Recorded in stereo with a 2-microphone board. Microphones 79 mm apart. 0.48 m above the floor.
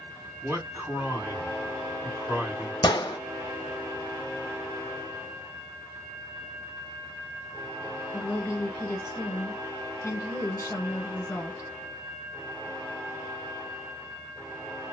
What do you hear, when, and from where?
0.4 s a man speaking: 25° right (ahead or behind), 1.7 m
2.8 s a gunshot: 75° left (ahead or behind), 0.5 m
8.1 s a woman speaking: 40° left (ahead or behind), 1.5 m